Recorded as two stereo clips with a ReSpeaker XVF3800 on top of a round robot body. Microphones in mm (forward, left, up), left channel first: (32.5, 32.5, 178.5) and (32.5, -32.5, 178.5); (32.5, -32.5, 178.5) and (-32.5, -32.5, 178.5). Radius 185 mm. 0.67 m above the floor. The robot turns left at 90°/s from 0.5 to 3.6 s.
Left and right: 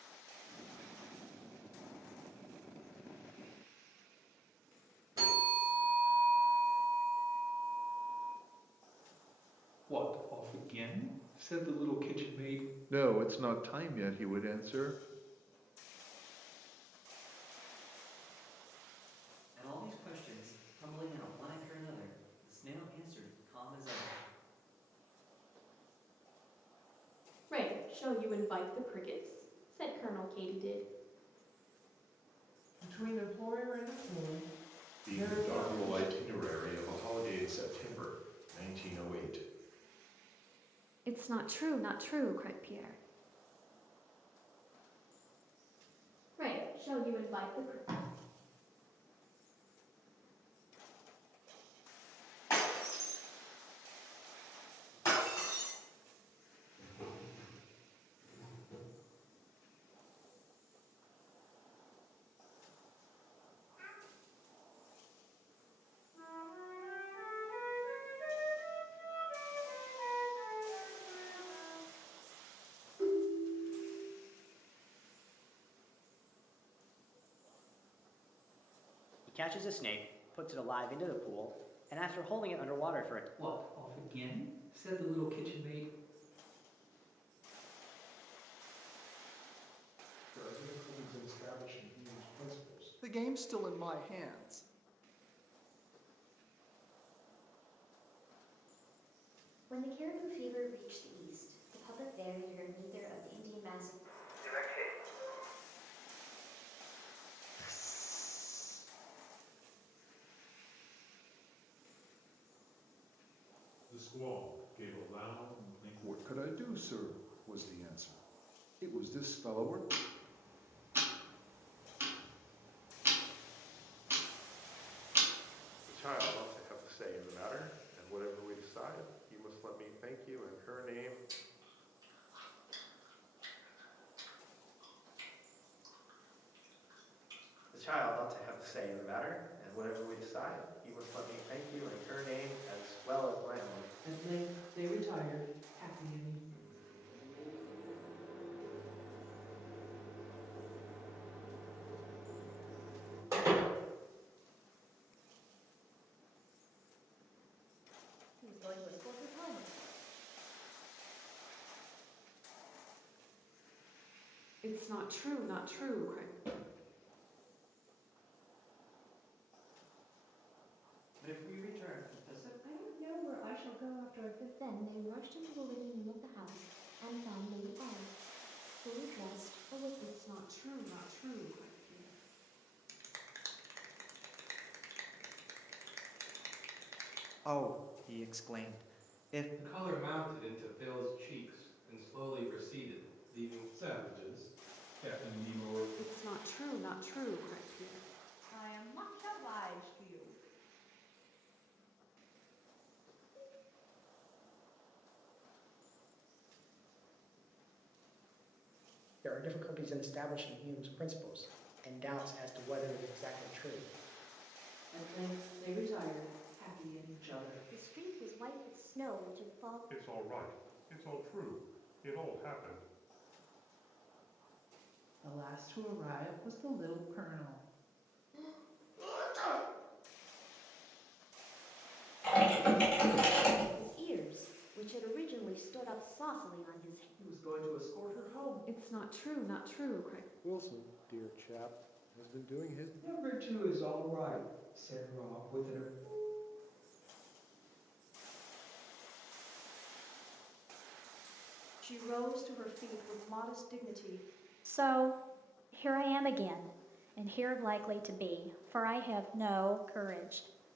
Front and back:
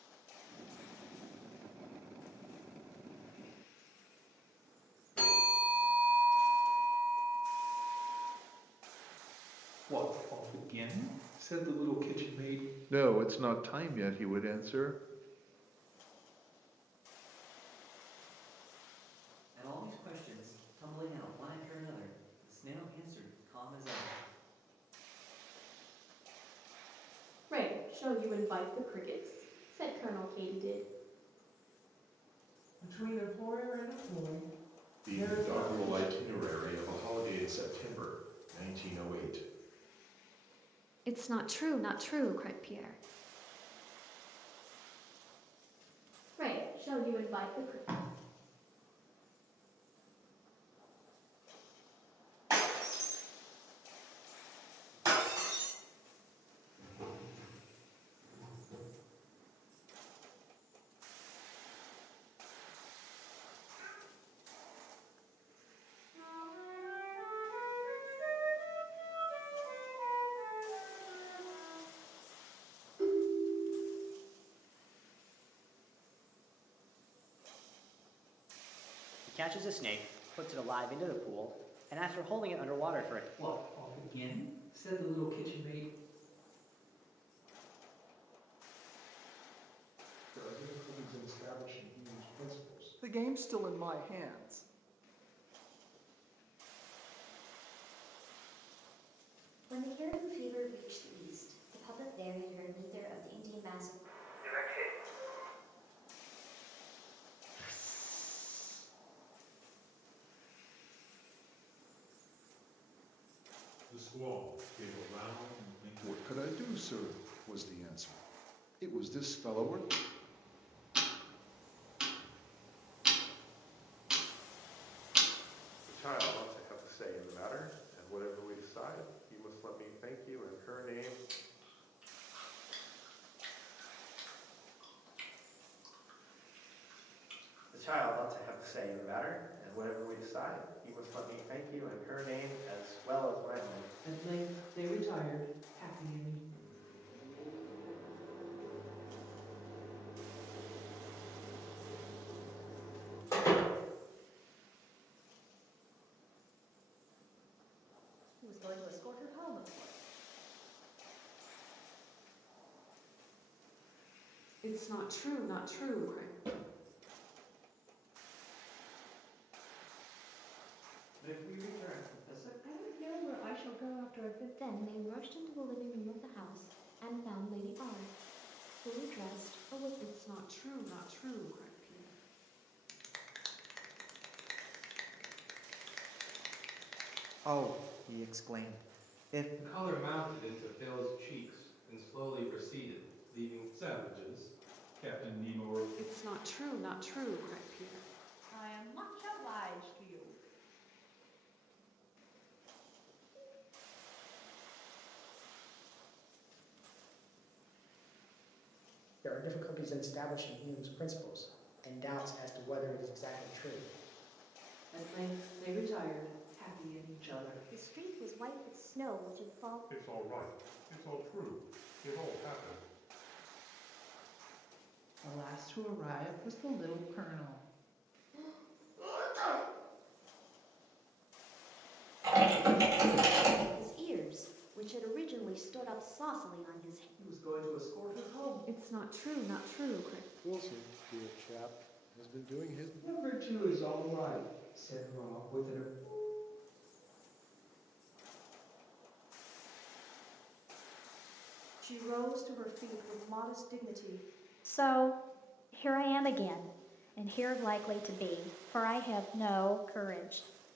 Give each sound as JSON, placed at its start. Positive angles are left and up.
{"t": 5.2, "sound": "a bell", "azimuth_deg": -75, "distance_m": 2.0}
{"t": 9.9, "sound": "a man speaking", "azimuth_deg": -160, "distance_m": 1.2}
{"t": 12.9, "sound": "a man speaking", "azimuth_deg": -130, "distance_m": 0.5}
{"t": 19.6, "sound": "a man speaking", "azimuth_deg": -160, "distance_m": 1.2}
{"t": 23.9, "sound": "crushing", "azimuth_deg": -95, "distance_m": 1.0}
{"t": 27.5, "sound": "a woman speaking", "azimuth_deg": 155, "distance_m": 1.4}
{"t": 32.8, "sound": "a woman speaking", "azimuth_deg": 0, "distance_m": 1.0}
{"t": 35.1, "sound": "a man speaking", "azimuth_deg": 180, "distance_m": 1.2}
{"t": 41.1, "sound": "a woman speaking", "azimuth_deg": -90, "distance_m": 0.7}
{"t": 46.4, "sound": "a woman speaking", "azimuth_deg": -125, "distance_m": 1.1}
{"t": 47.9, "sound": "tape being pulled", "azimuth_deg": -115, "distance_m": 1.0}
{"t": 52.5, "sound": "breaking glass", "azimuth_deg": 140, "distance_m": 1.8}
{"t": 56.8, "sound": "a drawer", "azimuth_deg": 155, "distance_m": 0.5}
{"t": 63.8, "sound": "a child speaking", "azimuth_deg": 165, "distance_m": 1.4}
{"t": 66.1, "sound": "a flute", "azimuth_deg": 165, "distance_m": 1.6}
{"t": 73.0, "sound": "a ringtone", "azimuth_deg": -140, "distance_m": 1.3}
{"t": 79.3, "sound": "a man speaking", "azimuth_deg": 130, "distance_m": 0.5}
{"t": 83.4, "sound": "a man speaking", "azimuth_deg": -25, "distance_m": 2.0}
{"t": 90.3, "sound": "a man speaking", "azimuth_deg": -170, "distance_m": 1.9}
{"t": 93.0, "sound": "a woman speaking", "azimuth_deg": -175, "distance_m": 0.6}
{"t": 99.7, "sound": "a woman speaking", "azimuth_deg": -145, "distance_m": 1.5}
{"t": 104.0, "sound": "a man speaking", "azimuth_deg": 125, "distance_m": 1.0}
{"t": 107.5, "sound": "a hiss", "azimuth_deg": 65, "distance_m": 0.6}
{"t": 113.9, "sound": "a man speaking", "azimuth_deg": 135, "distance_m": 1.8}
{"t": 116.0, "sound": "a man speaking", "azimuth_deg": -90, "distance_m": 0.8}
{"t": 119.9, "sound": "ticking", "azimuth_deg": -105, "distance_m": 1.2}
{"t": 125.9, "sound": "a man speaking", "azimuth_deg": -30, "distance_m": 0.8}
{"t": 131.3, "sound": "chewing", "azimuth_deg": -105, "distance_m": 1.2}
{"t": 137.7, "sound": "a man speaking", "azimuth_deg": 180, "distance_m": 1.4}
{"t": 144.0, "sound": "a woman speaking", "azimuth_deg": -60, "distance_m": 2.0}
{"t": 146.5, "sound": "a microwave", "azimuth_deg": -20, "distance_m": 1.7}
{"t": 153.3, "sound": "a door slam", "azimuth_deg": -45, "distance_m": 1.5}
{"t": 158.4, "sound": "a woman speaking", "azimuth_deg": -155, "distance_m": 0.8}
{"t": 164.6, "sound": "a woman speaking", "azimuth_deg": -30, "distance_m": 1.0}
{"t": 166.4, "sound": "a thud", "azimuth_deg": -150, "distance_m": 1.5}
{"t": 171.2, "sound": "a man speaking", "azimuth_deg": -15, "distance_m": 1.2}
{"t": 172.6, "sound": "a woman speaking", "azimuth_deg": -85, "distance_m": 0.8}
{"t": 174.6, "sound": "a woman speaking", "azimuth_deg": -70, "distance_m": 0.9}
{"t": 180.0, "sound": "a woman speaking", "azimuth_deg": -85, "distance_m": 0.9}
{"t": 182.9, "sound": "a finger snap", "azimuth_deg": -80, "distance_m": 0.8}
{"t": 187.4, "sound": "a man speaking", "azimuth_deg": 180, "distance_m": 0.6}
{"t": 189.6, "sound": "a man speaking", "azimuth_deg": -40, "distance_m": 2.0}
{"t": 193.7, "sound": "a man speaking", "azimuth_deg": -100, "distance_m": 1.4}
{"t": 196.0, "sound": "a woman speaking", "azimuth_deg": 95, "distance_m": 0.7}
{"t": 198.5, "sound": "a woman speaking", "azimuth_deg": 65, "distance_m": 0.9}
{"t": 203.3, "sound": "a cowbell", "azimuth_deg": 175, "distance_m": 1.5}
{"t": 209.2, "sound": "a man speaking", "azimuth_deg": -20, "distance_m": 1.0}
{"t": 214.9, "sound": "a woman speaking", "azimuth_deg": -95, "distance_m": 2.0}
{"t": 217.7, "sound": "a woman speaking", "azimuth_deg": -135, "distance_m": 0.8}
{"t": 219.9, "sound": "a man speaking", "azimuth_deg": 15, "distance_m": 0.8}
{"t": 225.2, "sound": "a woman speaking", "azimuth_deg": -85, "distance_m": 0.7}
{"t": 228.3, "sound": "a sneeze", "azimuth_deg": -170, "distance_m": 1.0}
{"t": 232.2, "sound": "typing on a keyboard", "azimuth_deg": 160, "distance_m": 1.8}
{"t": 233.8, "sound": "a woman speaking", "azimuth_deg": 115, "distance_m": 0.8}
{"t": 237.2, "sound": "a woman speaking", "azimuth_deg": -150, "distance_m": 2.0}
{"t": 238.7, "sound": "a woman speaking", "azimuth_deg": 145, "distance_m": 0.5}
{"t": 240.4, "sound": "a man speaking", "azimuth_deg": 75, "distance_m": 0.5}
{"t": 243.0, "sound": "a woman speaking", "azimuth_deg": -35, "distance_m": 2.0}
{"t": 246.0, "sound": "a piano", "azimuth_deg": -10, "distance_m": 1.0}
{"t": 251.8, "sound": "a woman speaking", "azimuth_deg": 165, "distance_m": 0.9}
{"t": 254.7, "sound": "a woman speaking", "azimuth_deg": -50, "distance_m": 0.5}